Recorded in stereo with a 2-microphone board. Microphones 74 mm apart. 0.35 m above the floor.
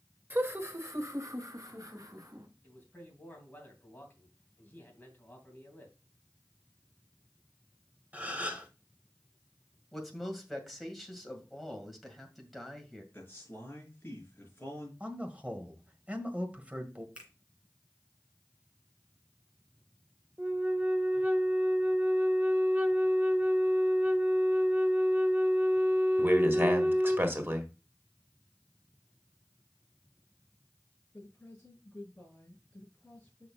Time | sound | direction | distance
0.3 | laughter | 30° right (ahead or behind) | 1.3 m
2.6 | a man speaking | 25° left (ahead or behind) | 3 m
8.1 | a gasp | 20° right (ahead or behind) | 1.2 m
9.9 | a man speaking | centre (ahead or behind) | 1.9 m
13.1 | a man speaking | 25° left (ahead or behind) | 5 m
15.0 | a man speaking | 20° right (ahead or behind) | 1.3 m
17.1 | a finger snap | 15° right (ahead or behind) | 2.5 m
20.4 | a flute | 25° right (ahead or behind) | 0.9 m
26.2 | a man speaking | 30° right (ahead or behind) | 1.7 m
31.1 | a woman speaking | 15° left (ahead or behind) | 5 m